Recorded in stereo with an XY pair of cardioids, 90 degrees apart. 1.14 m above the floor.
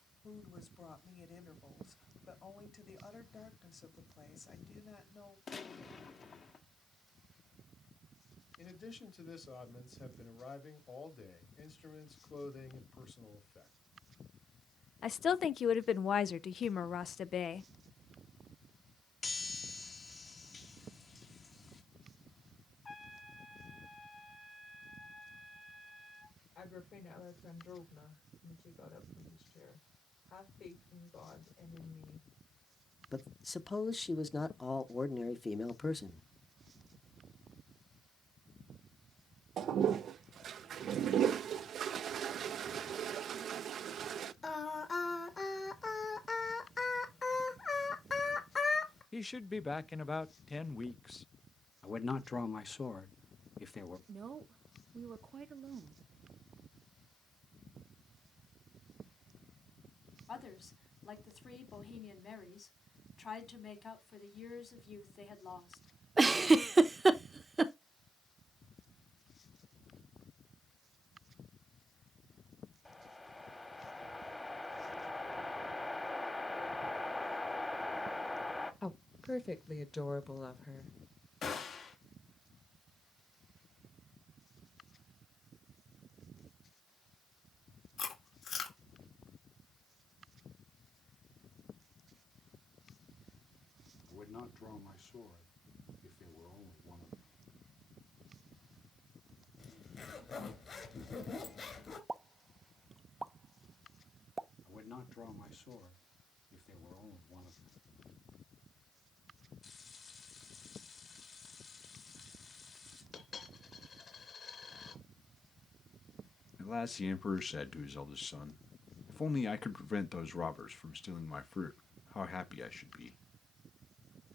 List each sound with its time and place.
0.2 s a woman speaking: 45° left, 2.5 m
5.5 s a gunshot: 50° left, 1.8 m
8.6 s a man speaking: 45° left, 2.5 m
15.0 s a woman speaking: 60° left, 0.6 m
19.2 s a chime: 40° left, 1.5 m
22.9 s a trumpet: 30° left, 1.9 m
26.6 s a woman speaking: 65° left, 4.5 m
33.1 s a man speaking: 25° left, 1.1 m
39.6 s a toilet flushing: 70° right, 0.6 m
44.4 s singing: 35° left, 1.6 m
49.1 s a man speaking: 25° left, 0.8 m
51.8 s a man speaking: 35° left, 1.0 m
54.1 s a woman speaking: 50° right, 0.8 m
60.3 s a woman speaking: 50° left, 3 m
66.2 s a giggle: 25° right, 0.9 m
72.8 s a whoosh: 20° left, 1.5 m
78.8 s a woman speaking: 20° left, 1.3 m
81.4 s a gunshot: 65° left, 2 m
88.0 s chewing: 70° left, 2.5 m
94.1 s a man speaking: 65° left, 2.5 m
99.6 s a zipper: 45° left, 3.5 m
102.1 s a pop: 25° right, 0.6 m
104.7 s a man speaking: 65° left, 2.5 m
109.6 s frying: 50° left, 2.5 m
113.1 s a dropped coin: 55° left, 3 m
116.6 s a man speaking: 45° left, 1.0 m